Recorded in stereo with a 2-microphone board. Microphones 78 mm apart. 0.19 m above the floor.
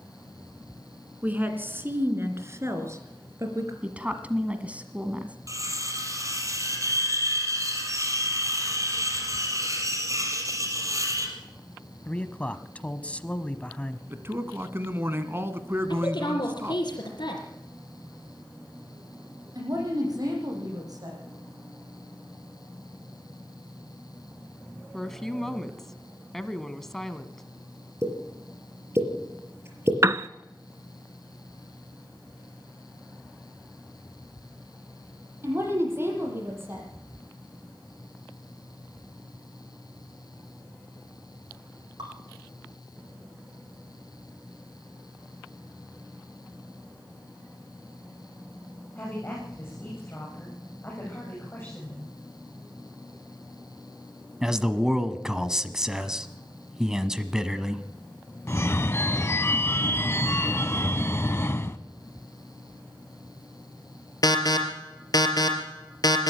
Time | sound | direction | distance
1.2 | a woman speaking | 20° right (ahead or behind) | 2.5 m
3.8 | a woman speaking | 20° right (ahead or behind) | 1.4 m
5.5 | cutlery clinking | 45° right (ahead or behind) | 3 m
12.1 | a man speaking | 15° left (ahead or behind) | 1.0 m
14.1 | a man speaking | 30° right (ahead or behind) | 1.4 m
15.9 | a woman speaking | 65° left (ahead or behind) | 3.5 m
19.6 | a woman speaking | 50° right (ahead or behind) | 7.5 m
24.9 | a woman speaking | 5° left (ahead or behind) | 1.3 m
28.0 | a pop | 35° right (ahead or behind) | 5 m
30.0 | a piano | 40° right (ahead or behind) | 0.6 m
35.4 | a woman speaking | 30° right (ahead or behind) | 6 m
42.0 | dripping | 65° right (ahead or behind) | 7.5 m
49.0 | a woman speaking | 30° left (ahead or behind) | 10 m
54.4 | a man speaking | 10° right (ahead or behind) | 1.1 m
58.5 | a phone ringing | 35° left (ahead or behind) | 0.6 m
64.2 | an alarm | 55° left (ahead or behind) | 4 m